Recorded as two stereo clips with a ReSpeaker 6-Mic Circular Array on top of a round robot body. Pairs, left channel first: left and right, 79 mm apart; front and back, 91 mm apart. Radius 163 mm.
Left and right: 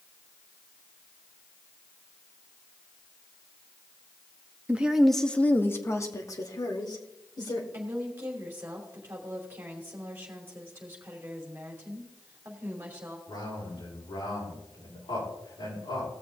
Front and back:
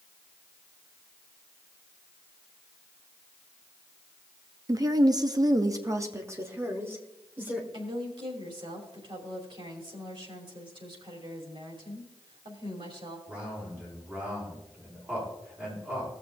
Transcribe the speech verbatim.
Comparing Missus Linley's prospects with hers, is there... And will you give yourself the trouble of carrying similar assurances to his creditors Meryton, of whom I shall... Round and round and up and up.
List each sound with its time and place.
4.7 s a woman speaking: 155° right, 1.2 m; by 7.6 s 110° left, 3 m
7.7 s a woman speaking: 155° right, 3 m
13.3 s a man speaking: 105° left, 7 m